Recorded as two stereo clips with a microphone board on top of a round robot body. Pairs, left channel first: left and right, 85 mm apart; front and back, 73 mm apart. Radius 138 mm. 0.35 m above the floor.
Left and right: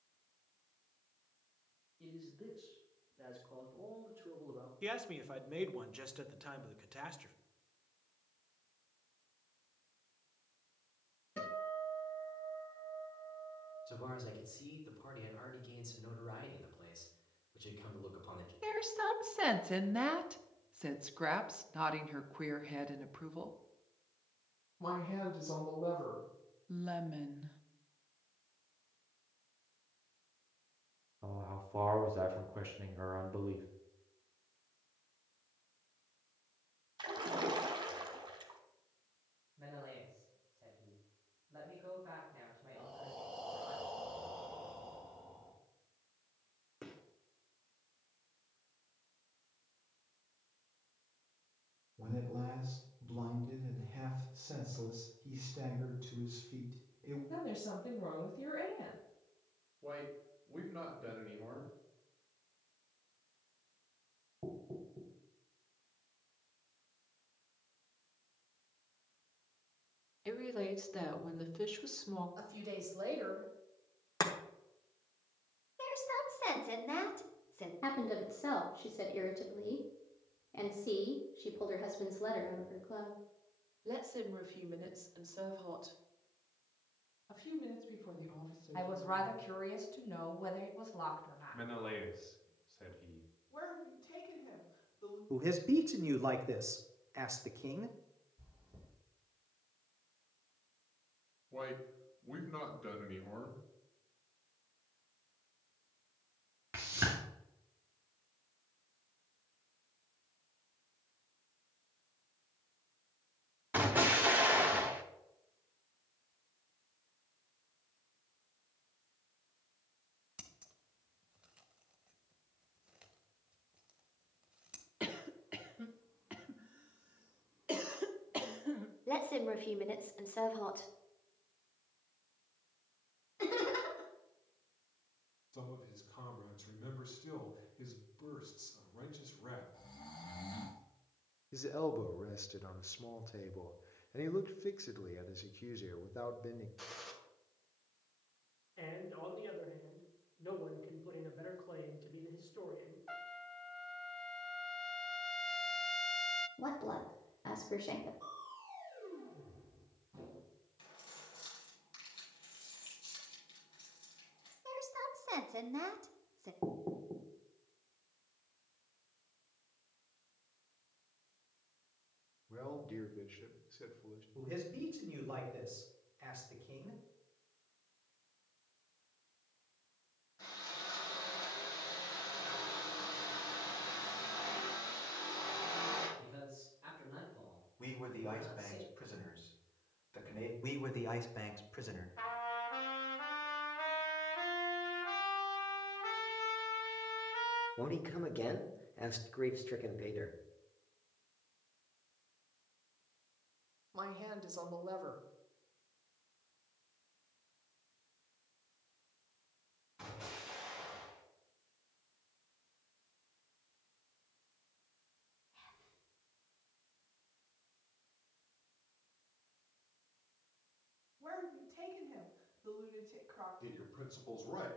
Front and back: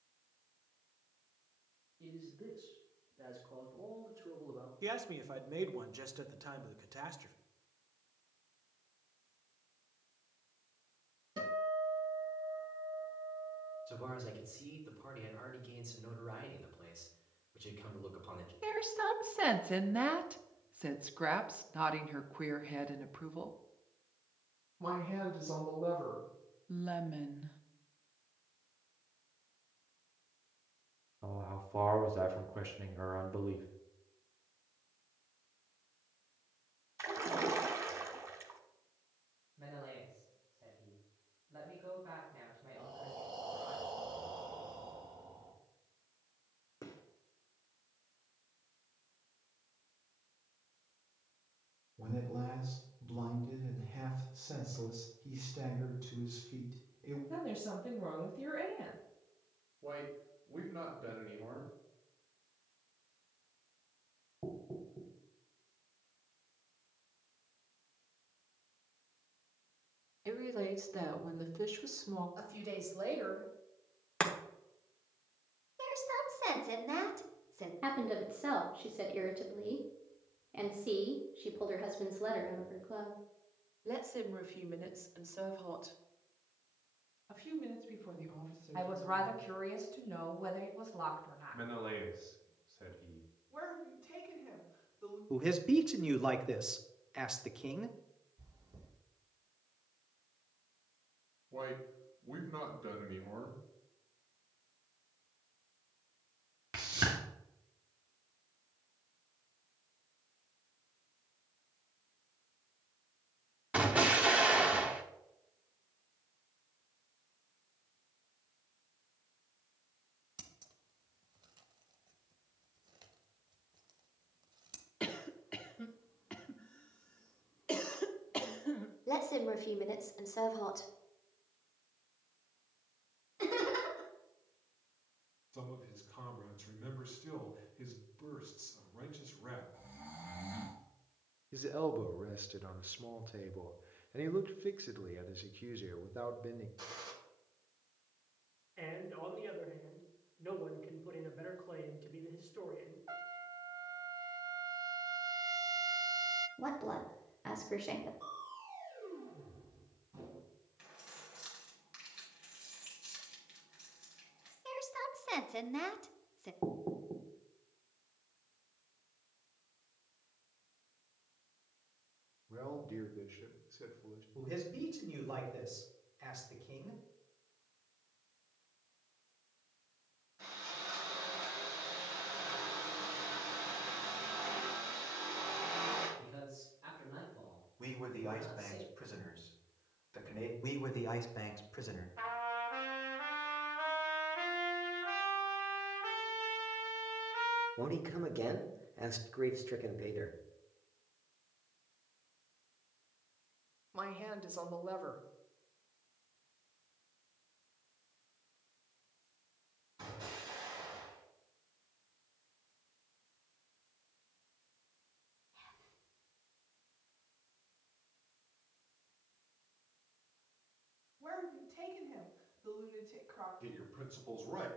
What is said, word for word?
It is this that has caused all the trouble about. He asked me if I'd made one just at the time of the catastrophe. So far as I could see, the party had already gained some notoriety in the place, which had come to look upon the. There's some sense in that, said Scraps, nodding her queer head in approval. My hand is on the lever. Lemon. Oh, how far was I from questioning her unbelief? Menelaus, said he, let me go back now to my own country, where I When at last, blinded and half senseless, he staggered to his feet, it Then there's something wrong with your aunt. Wait, we've not done any harm. It relates that when the fish was small, a few days later. There's some sense in that, said. Happened of itself, she said irritably. And see, she pulled her husband's letter out of her glove. Let simmer a few minutes and serve hot. A few minutes before the officer. I was rather curious to know whether it was locked or not. Menelaus, said he. Where have you taken him? The... Who has beaten you like this? Asked the king. Wait, we've not done any harm. Let simmer a few minutes and serve hot. Some of his comrades remember still his bursts of righteous wrath. His elbow rested on a small table, and he looked fixedly at his accuser without bending. And on the other hand, no one can put in a better claim to be the historian. What blood? asked Grushenka. There's some sense in that, said. Well, dear bishop, said Foolish. Who has beaten you like this? Asked the king. Because after nightfall, we were the Ice Bank's prisoners. The Canadian. We were the Ice Bank's prisoners. Won't he come again? Asked grief-stricken Peter. My hand is on the lever. Where have you taken him? The lunatic cried. Get your principles right.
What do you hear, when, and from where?
2.0 s a man speaking: 175° left, 2.5 m; by 4.7 s 130° right, 1.6 m
4.8 s a man speaking: 170° right, 1.2 m
11.4 s a guitar: 155° left, 3 m
13.9 s a man speaking: 120° left, 5.5 m
18.6 s a woman speaking: 145° right, 0.9 m
24.8 s a woman speaking: 140° left, 3 m
26.7 s a woman speaking: 145° right, 1.0 m
31.2 s a man speaking: 140° right, 1.3 m
37.0 s a splash: 125° right, 1.1 m
39.6 s a man speaking: 150° right, 4 m
42.8 s breathing: 170° right, 2.5 m
46.8 s a gunshot: 5° left, 2 m
52.0 s a man speaking: 150° right, 2.5 m
57.3 s a woman speaking: 125° left, 3.5 m
59.8 s a man speaking: 165° right, 2.5 m
64.4 s knocking: 125° right, 3 m
70.2 s a woman speaking: 165° left, 1.9 m
72.4 s a woman speaking: 135° right, 2 m
74.2 s chopping: 70° left, 1.3 m
75.8 s a woman speaking: 150° left, 2 m
77.8 s a woman speaking: 120° left, 1.6 m
83.8 s a woman speaking: 130° right, 1.8 m
87.3 s a woman speaking: 125° left, 5 m
88.7 s a woman speaking: 145° left, 3.5 m
91.5 s a man speaking: 170° left, 3.5 m
93.5 s a woman speaking: 120° left, 5.5 m
95.3 s a man speaking: 105° right, 1.0 m
98.4 s chewing: 165° right, 5.5 m
101.5 s a man speaking: 175° left, 3 m
106.7 s a whoosh: 155° right, 3 m
113.7 s an explosion: 135° right, 1.6 m
120.4 s scissors: 170° right, 1.0 m
125.0 s a cough: 50° right, 1.1 m
129.1 s a woman speaking: 25° left, 1.5 m
133.4 s laughter: 145° left, 4.5 m
135.5 s a man speaking: 120° left, 4 m
139.7 s snoring: 115° left, 1.7 m
141.5 s a man speaking: 130° left, 1.1 m
146.8 s a gunshot: straight behind, 2 m
148.8 s a man speaking: 115° left, 5 m
153.1 s a trumpet: 175° left, 0.5 m
156.6 s a woman speaking: 90° left, 1.3 m
158.2 s crushing: 140° right, 4.5 m
160.8 s keys jangling: 110° left, 4.5 m
164.7 s a woman speaking: 95° right, 1.0 m
166.6 s knocking: 145° right, 1.1 m
172.5 s a man speaking: 160° left, 2 m
174.3 s a man speaking: 155° right, 3 m
180.4 s sawing: 135° left, 4.5 m
186.2 s a man speaking: 160° right, 5 m
187.8 s a man speaking: 150° left, 5 m
190.6 s a man speaking: 40° left, 1.7 m
192.2 s a trumpet: 135° left, 2.5 m
197.8 s a man speaking: 145° left, 1.6 m
203.9 s a woman speaking: 115° right, 1.4 m
210.0 s an explosion: 175° right, 3.5 m
215.5 s whispering: 175° left, 4.5 m
221.2 s a woman speaking: 145° right, 4 m
223.6 s a man speaking: 125° left, 4.5 m